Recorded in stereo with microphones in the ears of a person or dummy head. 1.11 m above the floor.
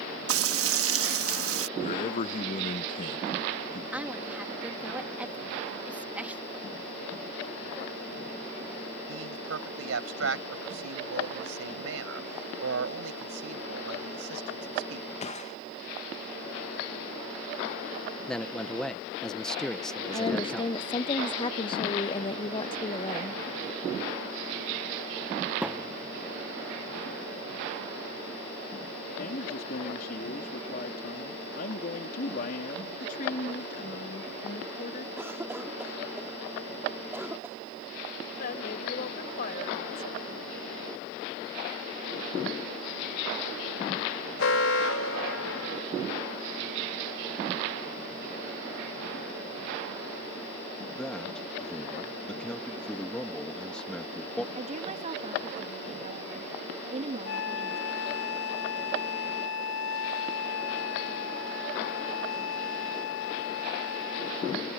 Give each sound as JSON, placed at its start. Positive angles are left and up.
{"t": 0.3, "sound": "frying", "side_deg": -70}
{"t": 1.8, "sound": "a man speaking", "side_deg": 45}
{"t": 3.9, "sound": "a woman speaking", "side_deg": -10}
{"t": 9.1, "sound": "a man speaking", "side_deg": -90}
{"t": 15.2, "sound": "a gunshot", "side_deg": 40}
{"t": 18.3, "sound": "a man speaking", "side_deg": 0}
{"t": 20.1, "sound": "a woman speaking", "side_deg": 30}
{"t": 25.6, "sound": "a thud", "side_deg": -10}
{"t": 29.2, "sound": "a man speaking", "side_deg": 50}
{"t": 33.0, "sound": "a woman speaking", "side_deg": 50}
{"t": 35.2, "sound": "a cough", "side_deg": -5}
{"t": 38.4, "sound": "a woman speaking", "side_deg": 55}
{"t": 44.4, "sound": "an alarm", "side_deg": 75}
{"t": 51.0, "sound": "a man speaking", "side_deg": 5}
{"t": 54.5, "sound": "a woman speaking", "side_deg": -30}
{"t": 57.2, "sound": "a flute", "side_deg": 85}